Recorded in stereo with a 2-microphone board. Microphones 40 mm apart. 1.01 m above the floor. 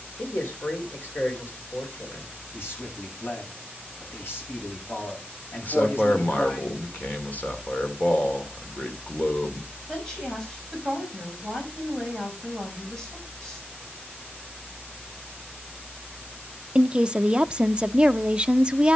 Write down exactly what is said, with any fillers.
He gives free excursions to poor children. He swiftly fled, but they speedily followed. And sapphire marble became a sapphire ball, a great globe. Then she asked the gardener why he lay out there under the socks. In case of the absence of near relations, we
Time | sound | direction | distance
0.2 | a man speaking | 55° left (ahead or behind) | 4 m
2.5 | a man speaking | 55° left (ahead or behind) | 7 m
5.6 | a man speaking | 40° left (ahead or behind) | 2.5 m
9.9 | a woman speaking | 10° left (ahead or behind) | 6 m
16.8 | a woman speaking | 20° right (ahead or behind) | 0.6 m